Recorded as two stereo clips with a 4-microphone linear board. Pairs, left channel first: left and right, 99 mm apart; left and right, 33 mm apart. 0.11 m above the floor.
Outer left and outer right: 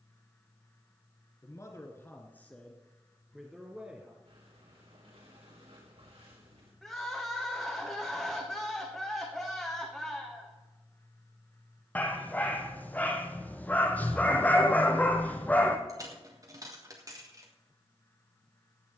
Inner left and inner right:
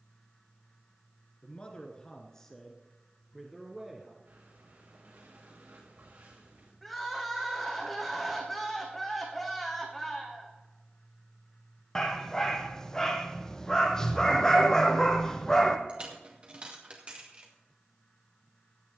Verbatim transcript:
The mother of Hans said, "Whither away, Hans?"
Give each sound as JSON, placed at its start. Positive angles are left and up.
{"t": 1.4, "sound": "a man speaking", "side_deg": 30, "distance_m": 1.7}
{"t": 4.2, "sound": "breathing", "side_deg": -80, "distance_m": 6.5}
{"t": 6.8, "sound": "crying", "side_deg": 0, "distance_m": 3.0}
{"t": 11.9, "sound": "a dog barking", "side_deg": 15, "distance_m": 1.5}
{"t": 15.9, "sound": "a dropped coin", "side_deg": -35, "distance_m": 3.0}